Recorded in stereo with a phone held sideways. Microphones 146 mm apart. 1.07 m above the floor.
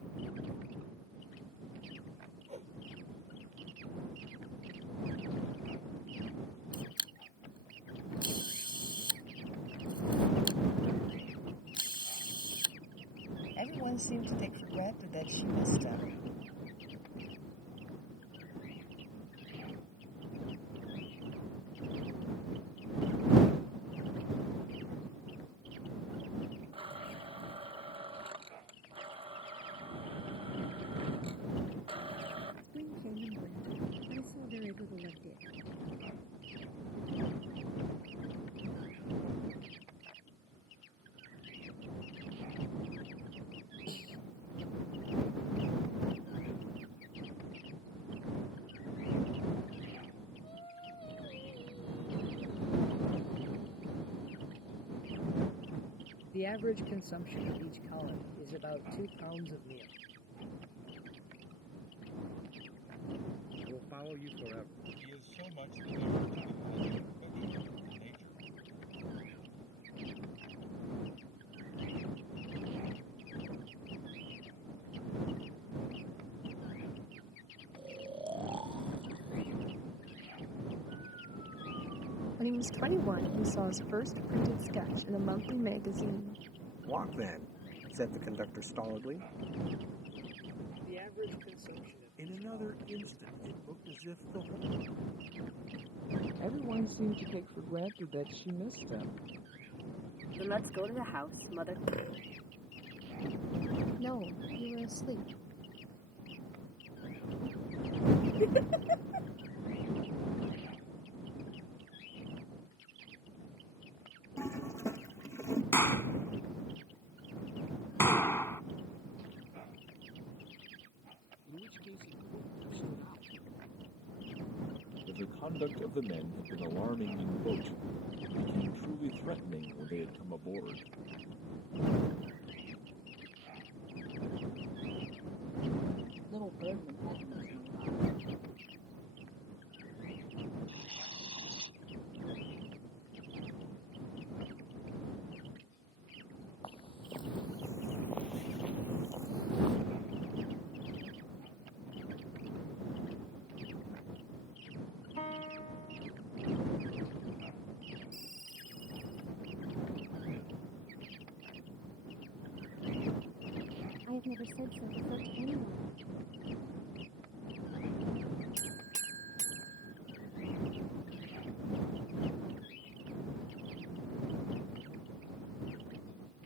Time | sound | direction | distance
2.5 | a whoosh | 50° right (ahead or behind) | ?
6.7 | a camera shutter | 30° right (ahead or behind) | ?
13.6 | a woman speaking | 60° left (ahead or behind) | ?
26.7 | a blender | 40° right (ahead or behind) | ?
32.6 | a woman speaking | 85° right | ?
43.9 | a snare drum | 75° left (ahead or behind) | ?
50.4 | singing | 40° left (ahead or behind) | ?
56.3 | a man speaking | 80° left | ?
63.6 | a man speaking | 10° right (ahead or behind) | ?
65.0 | a man speaking | 55° left (ahead or behind) | ?
77.8 | snoring | 35° right (ahead or behind) | ?
82.4 | a woman speaking | 20° right (ahead or behind) | ?
86.8 | a man speaking | 20° right (ahead or behind) | ?
90.9 | a man speaking | 70° right (ahead or behind) | ?
92.2 | a man speaking | 15° right (ahead or behind) | ?
96.4 | a woman speaking | 40° right (ahead or behind) | ?
100.3 | a woman speaking | 15° right (ahead or behind) | ?
101.9 | a dropped coin | 65° left (ahead or behind) | ?
104.0 | a woman speaking | 25° left (ahead or behind) | ?
108.4 | a giggle | 65° left (ahead or behind) | ?
114.4 | a toilet flushing | 20° left (ahead or behind) | ?
115.7 | a gunshot | 15° left (ahead or behind) | ?
121.5 | a man speaking | 35° left (ahead or behind) | ?
125.1 | a man speaking | 45° left (ahead or behind) | ?
136.3 | a woman speaking | 40° right (ahead or behind) | ?
140.7 | tearing paper | 40° right (ahead or behind) | ?
146.6 | footsteps | 40° left (ahead or behind) | ?
155.2 | a piano | 50° left (ahead or behind) | ?
158.1 | a ringtone | 60° left (ahead or behind) | ?
164.1 | a woman speaking | 65° right (ahead or behind) | ?
168.6 | a buzzer | 55° right (ahead or behind) | ?